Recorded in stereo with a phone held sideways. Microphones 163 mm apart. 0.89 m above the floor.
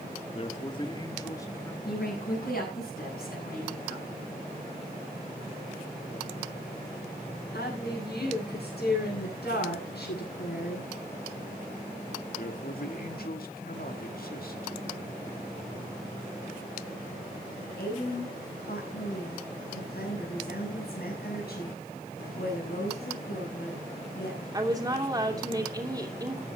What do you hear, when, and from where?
0.3 s a man speaking: 40° left (ahead or behind), 1.2 m; by 1.8 s 20° left (ahead or behind), 3 m
1.9 s a woman speaking: 70° left (ahead or behind), 8 m
7.5 s a woman speaking: 85° left, 9.5 m
12.3 s a man speaking: 65° left (ahead or behind), 2 m
17.8 s a woman speaking: 75° left (ahead or behind), 6 m
24.5 s a woman speaking: 25° right (ahead or behind), 2.5 m